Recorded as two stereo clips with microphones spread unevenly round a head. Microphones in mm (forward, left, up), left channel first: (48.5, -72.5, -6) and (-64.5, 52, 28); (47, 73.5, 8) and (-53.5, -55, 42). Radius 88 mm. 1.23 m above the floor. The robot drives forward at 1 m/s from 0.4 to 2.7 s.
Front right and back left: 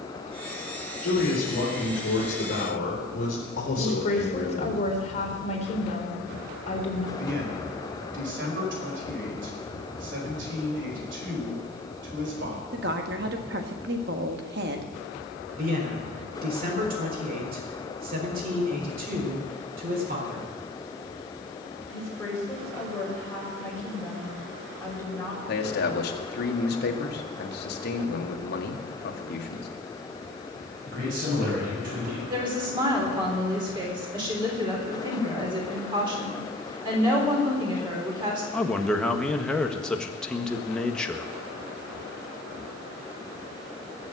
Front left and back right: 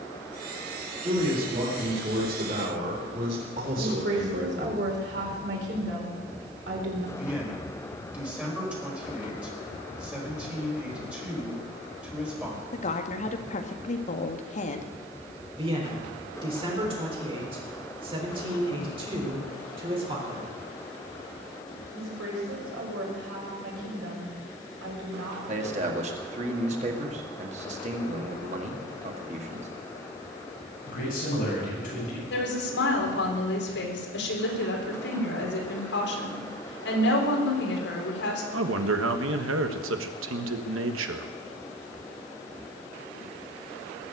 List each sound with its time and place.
1.0 s a man speaking: 65° right, 4.5 m; by 4.8 s 85° right, 4 m
3.8 s a woman speaking: 100° right, 4 m
7.2 s a man speaking: 150° left, 4.5 m
12.7 s a woman speaking: 100° left, 1.6 m
15.6 s a man speaking: 170° left, 4 m
21.9 s a woman speaking: 125° right, 6.5 m
25.5 s a man speaking: 75° right, 1.9 m
30.9 s a man speaking: 90° left, 9.5 m
32.3 s a woman speaking: 65° left, 4 m
38.5 s a man speaking: 130° right, 1.5 m